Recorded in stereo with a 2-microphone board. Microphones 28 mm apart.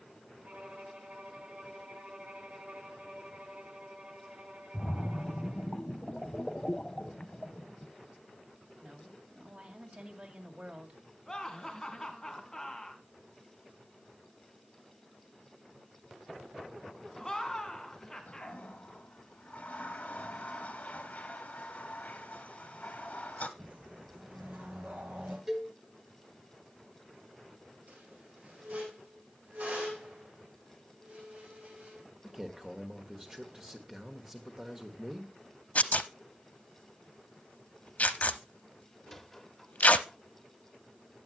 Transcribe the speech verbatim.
Anybody in the world. You can't call him off his trip to sit down and sympathize with me.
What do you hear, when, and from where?
0.4 s a violin: 50° right (ahead or behind), 2.5 m
4.7 s a splash: 30° left (ahead or behind), 0.8 m
8.8 s a woman speaking: 50° right (ahead or behind), 2 m
11.3 s laughter: 15° left (ahead or behind), 3 m
18.3 s a toilet flushing: 60° left (ahead or behind), 1.2 m
23.6 s a whoosh: 80° right, 3.5 m
25.5 s a cowbell: 10° right (ahead or behind), 1.3 m
27.9 s a squeak: 75° right (ahead or behind), 7 m
32.2 s a man speaking: 20° right (ahead or behind), 1.3 m
35.8 s tearing paper: 60° left (ahead or behind), 0.7 m
39.1 s a sliding door: 10° left (ahead or behind), 1.0 m